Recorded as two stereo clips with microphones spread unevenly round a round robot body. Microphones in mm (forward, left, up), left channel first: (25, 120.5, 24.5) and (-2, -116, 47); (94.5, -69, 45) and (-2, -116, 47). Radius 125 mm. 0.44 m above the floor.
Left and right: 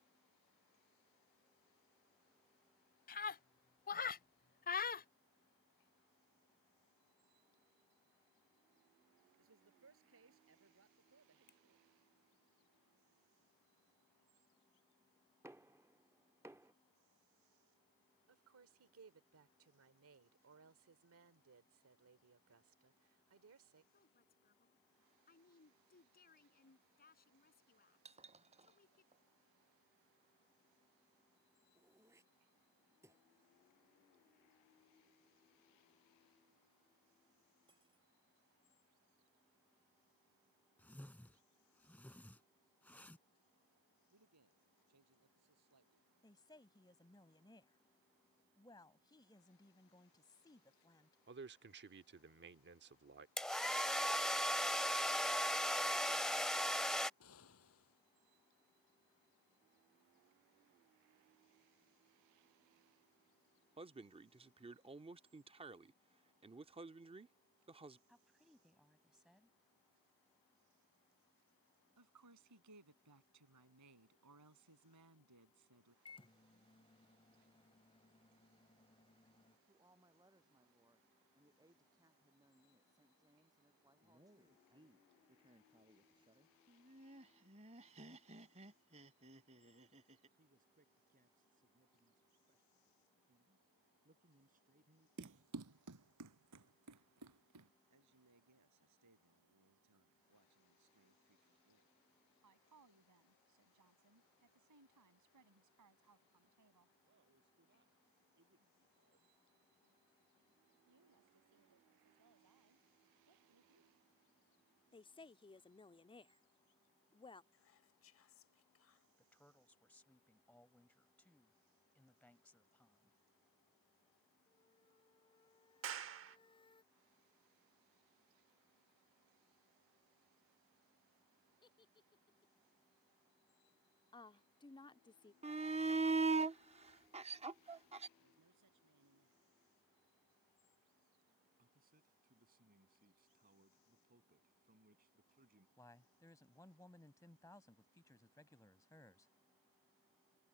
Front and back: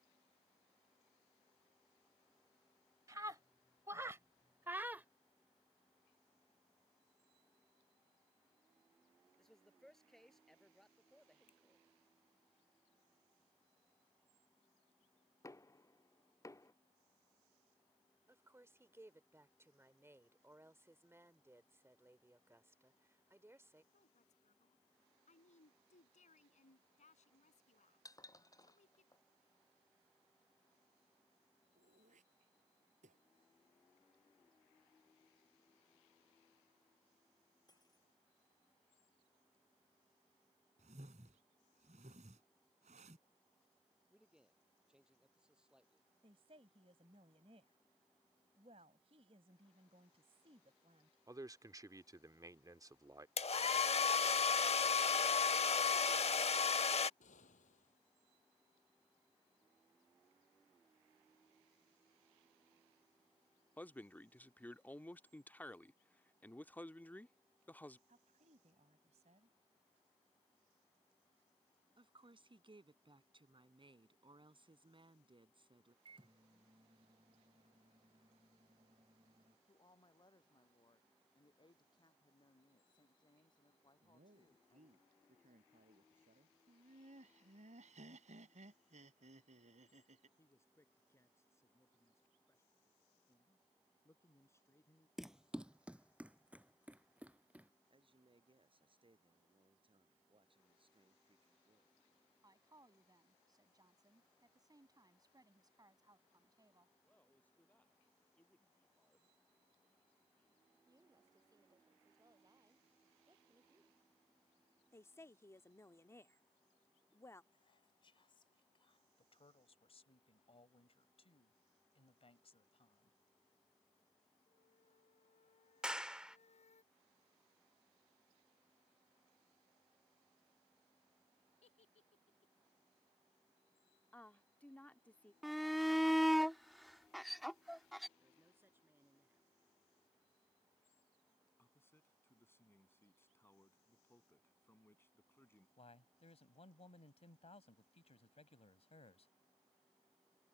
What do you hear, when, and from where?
3.1 s a scream: 135° left; by 5.1 s 130° left
9.4 s a man speaking: 60° right
11.5 s a finger snap: 55° left
15.4 s knocking: 15° right
18.3 s a woman speaking: 90° right
23.9 s a woman speaking: 30° left
28.1 s dishes clattering: 30° right
31.8 s throat clearing: 175° right
37.7 s cutlery clinking: 25° right
40.8 s a whoosh: 170° left
44.1 s a man speaking: 70° right
46.2 s a woman speaking: 155° left
51.3 s a man speaking: 115° right
53.4 s a hair dryer: 5° right
57.2 s an explosion: 50° left
63.8 s a man speaking: 40° right
68.1 s a woman speaking: 175° left
72.0 s a woman speaking: 115° right
76.0 s a microwave: 150° left
79.7 s a woman speaking: 20° right
84.0 s a man speaking: 170° right
86.7 s laughter: 160° right
90.4 s a man speaking: 40° right
95.2 s running footsteps: 65° right; by 97.7 s 75° right
97.9 s a man speaking: 115° right
102.4 s a woman speaking: 100° right
107.0 s a man speaking: 50° right
110.9 s a woman speaking: 100° right
114.9 s a woman speaking: 60° left
117.5 s whispering: 75° left
119.2 s a woman speaking: straight ahead
124.5 s a squeak: 10° left
125.8 s a clap: 70° right
131.6 s a giggle: 10° left
134.1 s a woman speaking: 85° left
135.4 s a shout: 65° right
138.2 s a man speaking: 85° right
141.6 s a man speaking: 40° right
145.8 s a man speaking: 5° left